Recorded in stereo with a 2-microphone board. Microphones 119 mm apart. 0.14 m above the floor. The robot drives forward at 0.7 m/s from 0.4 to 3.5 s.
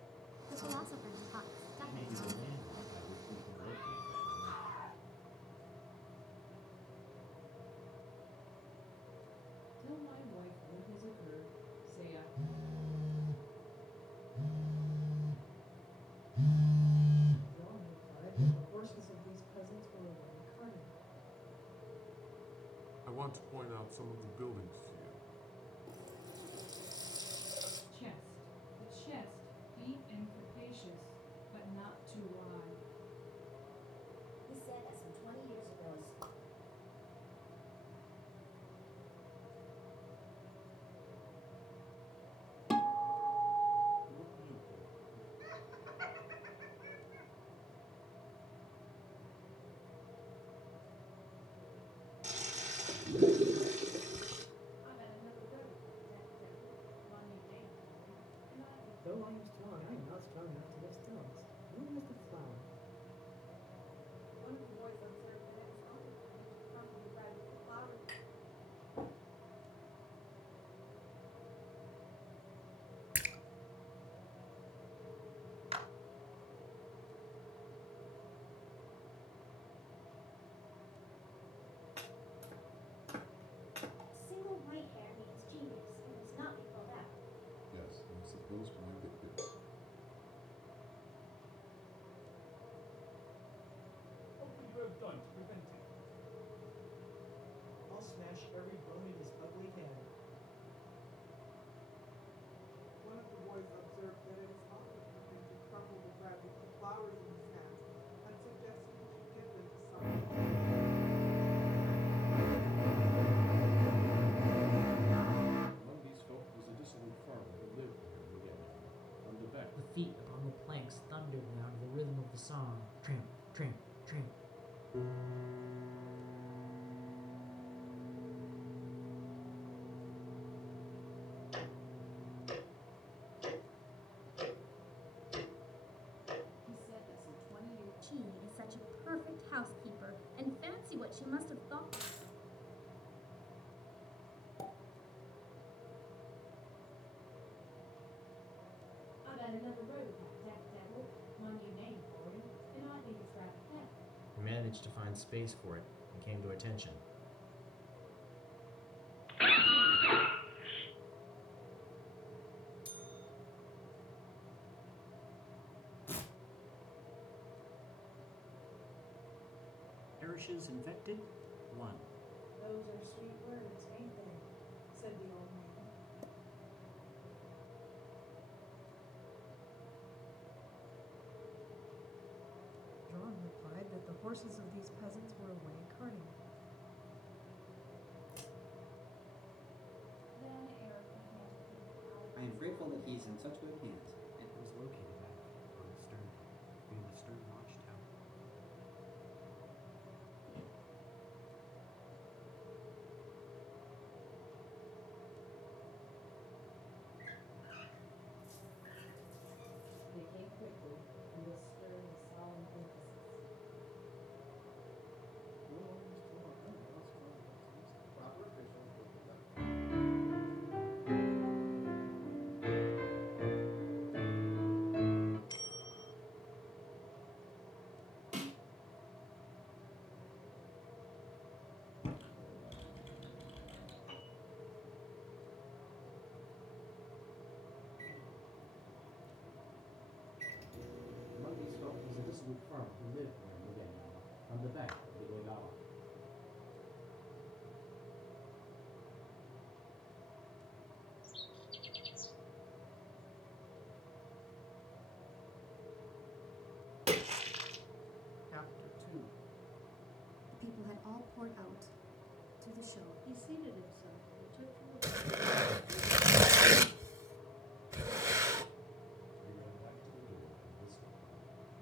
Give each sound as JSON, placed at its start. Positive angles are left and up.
{"t": 0.5, "sound": "a woman speaking", "side_deg": -15, "distance_m": 1.0}
{"t": 1.8, "sound": "a man speaking", "side_deg": 70, "distance_m": 4.5}
{"t": 3.5, "sound": "a scream", "side_deg": 20, "distance_m": 4.5}
{"t": 9.8, "sound": "a woman speaking", "side_deg": 55, "distance_m": 5.5}
{"t": 12.4, "sound": "a phone buzzing", "side_deg": -50, "distance_m": 3.0}
{"t": 17.5, "sound": "a woman speaking", "side_deg": 30, "distance_m": 7.5}
{"t": 23.1, "sound": "a man speaking", "side_deg": -15, "distance_m": 1.3}
{"t": 25.9, "sound": "a running tap", "side_deg": -30, "distance_m": 1.7}
{"t": 27.9, "sound": "a woman speaking", "side_deg": 50, "distance_m": 6.0}
{"t": 34.5, "sound": "a woman speaking", "side_deg": 40, "distance_m": 8.5}
{"t": 36.2, "sound": "a whoosh", "side_deg": -30, "distance_m": 1.5}
{"t": 42.7, "sound": "a guitar", "side_deg": 0, "distance_m": 1.4}
{"t": 44.1, "sound": "a man speaking", "side_deg": -10, "distance_m": 3.0}
{"t": 45.4, "sound": "laughter", "side_deg": -30, "distance_m": 1.9}
{"t": 52.2, "sound": "a toilet flushing", "side_deg": -70, "distance_m": 1.1}
{"t": 54.8, "sound": "a woman speaking", "side_deg": 40, "distance_m": 4.5}
{"t": 59.0, "sound": "a man speaking", "side_deg": -60, "distance_m": 3.0}
{"t": 64.4, "sound": "a woman speaking", "side_deg": 40, "distance_m": 4.5}
{"t": 68.1, "sound": "tapping", "side_deg": 25, "distance_m": 6.0}
{"t": 73.2, "sound": "a splash", "side_deg": -15, "distance_m": 0.7}
{"t": 75.7, "sound": "a clap", "side_deg": -50, "distance_m": 1.5}
{"t": 82.0, "sound": "chopping", "side_deg": -60, "distance_m": 3.0}
{"t": 84.1, "sound": "a woman speaking", "side_deg": 15, "distance_m": 5.5}
{"t": 87.7, "sound": "a man speaking", "side_deg": -40, "distance_m": 3.0}
{"t": 89.4, "sound": "a cowbell", "side_deg": 20, "distance_m": 2.5}
{"t": 94.4, "sound": "a man speaking", "side_deg": 35, "distance_m": 8.5}
{"t": 97.9, "sound": "a man speaking", "side_deg": 25, "distance_m": 6.5}
{"t": 103.0, "sound": "a woman speaking", "side_deg": 25, "distance_m": 5.0}
{"t": 110.0, "sound": "a drill", "side_deg": -20, "distance_m": 4.0}
{"t": 115.8, "sound": "a man speaking", "side_deg": -45, "distance_m": 2.5}
{"t": 119.8, "sound": "a man speaking", "side_deg": -35, "distance_m": 1.4}
{"t": 124.9, "sound": "a piano", "side_deg": -20, "distance_m": 2.0}
{"t": 131.5, "sound": "ticking", "side_deg": 5, "distance_m": 5.0}
{"t": 136.7, "sound": "a woman speaking", "side_deg": -5, "distance_m": 1.2}
{"t": 138.0, "sound": "a woman speaking", "side_deg": -35, "distance_m": 1.3}
{"t": 141.9, "sound": "breaking glass", "side_deg": -5, "distance_m": 2.5}
{"t": 144.6, "sound": "a pop", "side_deg": 30, "distance_m": 1.2}
{"t": 149.2, "sound": "a woman speaking", "side_deg": 40, "distance_m": 5.0}
{"t": 154.4, "sound": "a man speaking", "side_deg": -35, "distance_m": 1.5}
{"t": 159.3, "sound": "a scream", "side_deg": 5, "distance_m": 2.5}
{"t": 162.8, "sound": "a bell", "side_deg": -45, "distance_m": 1.8}
{"t": 166.1, "sound": "tearing paper", "side_deg": 15, "distance_m": 1.6}
{"t": 170.2, "sound": "a man speaking", "side_deg": -15, "distance_m": 1.4}
{"t": 172.6, "sound": "a woman speaking", "side_deg": 15, "distance_m": 6.0}
{"t": 176.2, "sound": "a pop", "side_deg": -25, "distance_m": 0.6}
{"t": 183.1, "sound": "a woman speaking", "side_deg": -25, "distance_m": 1.2}
{"t": 188.3, "sound": "a crack", "side_deg": 30, "distance_m": 7.5}
{"t": 190.3, "sound": "a woman speaking", "side_deg": 10, "distance_m": 5.5}
{"t": 192.4, "sound": "a man speaking", "side_deg": -35, "distance_m": 2.0}
{"t": 194.6, "sound": "a man speaking", "side_deg": -10, "distance_m": 1.1}
{"t": 200.4, "sound": "a drawer", "side_deg": 35, "distance_m": 9.5}
{"t": 207.2, "sound": "a squeak", "side_deg": 25, "distance_m": 6.0}
{"t": 210.1, "sound": "a woman speaking", "side_deg": 60, "distance_m": 7.5}
{"t": 215.7, "sound": "a man speaking", "side_deg": -45, "distance_m": 3.0}
{"t": 218.0, "sound": "a man speaking", "side_deg": 30, "distance_m": 5.5}
{"t": 219.6, "sound": "a piano", "side_deg": 10, "distance_m": 2.0}
{"t": 225.5, "sound": "a bell", "side_deg": 35, "distance_m": 0.8}
{"t": 228.3, "sound": "a snare drum", "side_deg": -70, "distance_m": 2.0}
{"t": 232.0, "sound": "typing on a keyboard", "side_deg": 50, "distance_m": 3.5}
{"t": 234.1, "sound": "a piano", "side_deg": 60, "distance_m": 8.5}
{"t": 238.0, "sound": "a microwave", "side_deg": -60, "distance_m": 1.9}
{"t": 241.3, "sound": "a man speaking", "side_deg": -35, "distance_m": 2.0}
{"t": 244.9, "sound": "a clap", "side_deg": 10, "distance_m": 1.7}
{"t": 251.2, "sound": "a bird", "side_deg": 50, "distance_m": 0.6}
{"t": 257.1, "sound": "a splash", "side_deg": -60, "distance_m": 0.9}
{"t": 258.5, "sound": "a man speaking", "side_deg": 25, "distance_m": 1.3}
{"t": 260.5, "sound": "a woman speaking", "side_deg": -25, "distance_m": 1.3}
{"t": 263.2, "sound": "a woman speaking", "side_deg": -45, "distance_m": 1.9}
{"t": 265.0, "sound": "tearing paper", "side_deg": -25, "distance_m": 0.6}
{"t": 269.4, "sound": "a man speaking", "side_deg": 40, "distance_m": 6.0}